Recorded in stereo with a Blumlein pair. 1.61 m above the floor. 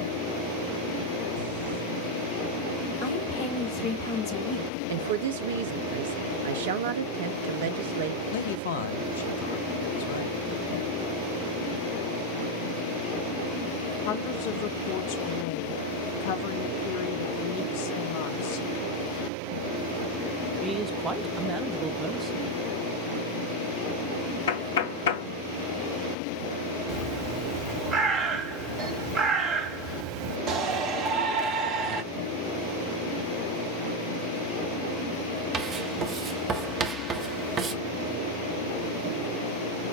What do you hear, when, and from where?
1.4 s crumpling: 65° right, 2.5 m
3.0 s a woman speaking: 45° left, 1.6 m
4.9 s a woman speaking: 55° right, 0.7 m
8.3 s a man speaking: 60° left, 0.5 m
14.1 s a woman speaking: 50° left, 0.6 m
20.6 s a man speaking: 20° right, 0.6 m
24.5 s knocking: 60° left, 0.6 m
26.9 s a bird: 30° right, 1.2 m
30.5 s a shout: 35° right, 0.9 m
35.5 s writing: 25° right, 0.8 m